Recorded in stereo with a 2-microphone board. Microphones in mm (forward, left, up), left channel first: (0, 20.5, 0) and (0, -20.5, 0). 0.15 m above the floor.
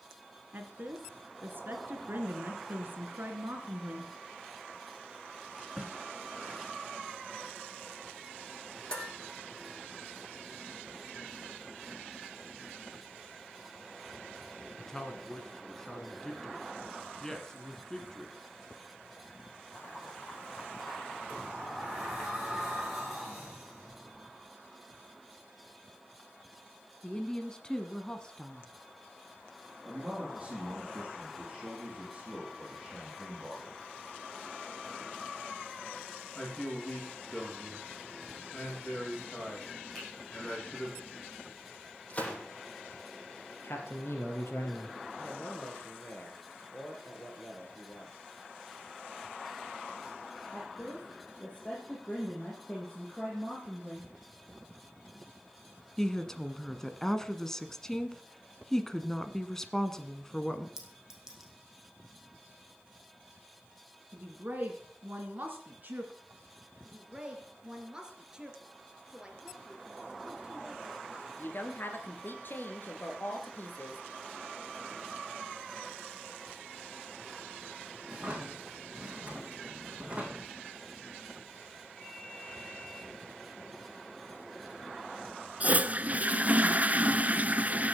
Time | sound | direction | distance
0.5 | a woman speaking | 50° right (ahead or behind) | 2.5 m
5.6 | a splash | 5° right (ahead or behind) | 9 m
8.9 | dishes clattering | 25° left (ahead or behind) | 5.5 m
14.8 | a man speaking | 10° left (ahead or behind) | 1.8 m
19.8 | boiling | 35° left (ahead or behind) | 4 m
21.3 | a sliding door | 5° right (ahead or behind) | 3.5 m
27.0 | a woman speaking | 20° left (ahead or behind) | 1.0 m
29.8 | a man speaking | 15° right (ahead or behind) | 6 m
36.4 | a man speaking | 20° left (ahead or behind) | 7 m
40.0 | a finger snap | 10° left (ahead or behind) | 7.5 m
42.1 | a gunshot | 30° left (ahead or behind) | 5.5 m
43.6 | a man speaking | 65° left (ahead or behind) | 2.5 m
45.2 | a man speaking | 40° left (ahead or behind) | 4 m
50.5 | a woman speaking | 20° left (ahead or behind) | 7 m
56.0 | a woman speaking | 10° left (ahead or behind) | 1.2 m
60.8 | a clink | 10° right (ahead or behind) | 4.5 m
64.1 | a woman speaking | 40° right (ahead or behind) | 2.0 m
66.8 | a woman speaking | 15° right (ahead or behind) | 3 m
71.3 | a woman speaking | 50° left (ahead or behind) | 2.5 m
78.1 | a drawer | 25° right (ahead or behind) | 4 m
82.0 | a ringtone | 25° left (ahead or behind) | 7 m
85.6 | a toilet flushing | 35° right (ahead or behind) | 0.6 m